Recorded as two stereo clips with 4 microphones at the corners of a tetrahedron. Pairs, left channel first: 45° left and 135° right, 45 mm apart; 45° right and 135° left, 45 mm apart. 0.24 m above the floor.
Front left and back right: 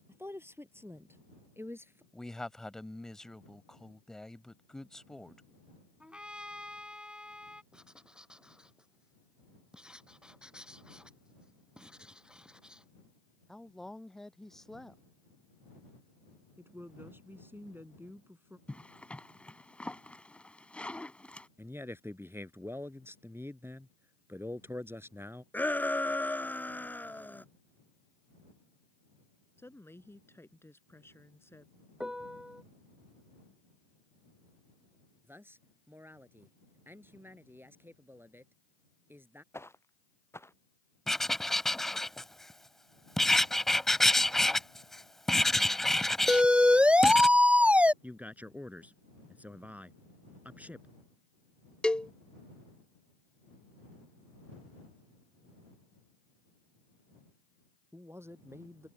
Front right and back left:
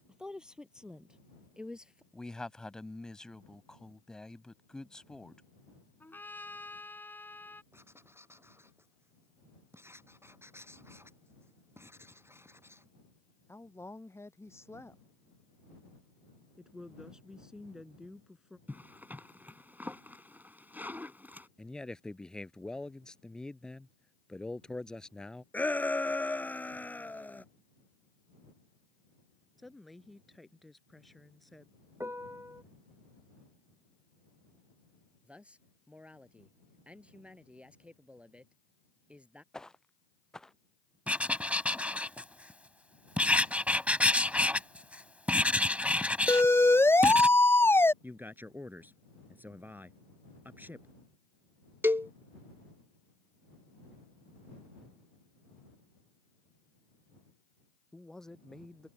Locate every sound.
0.1 s a woman speaking: 155° right
2.1 s a man speaking: 10° right
6.0 s a trumpet: 70° right
7.7 s writing: 155° left
13.5 s a woman speaking: 35° right
16.6 s a woman speaking: 150° right
18.7 s a zipper: 100° left
21.6 s a man speaking: 120° right
25.5 s a shout: straight ahead
29.6 s a woman speaking: 45° left
32.0 s a piano: 150° left
35.2 s a man speaking: 165° right
39.5 s footsteps: 30° left
41.1 s writing: 120° left
46.3 s a siren: 70° right; by 47.9 s 75° right
48.0 s a man speaking: 175° left
51.8 s a cowbell: 110° left
57.9 s a man speaking: 125° right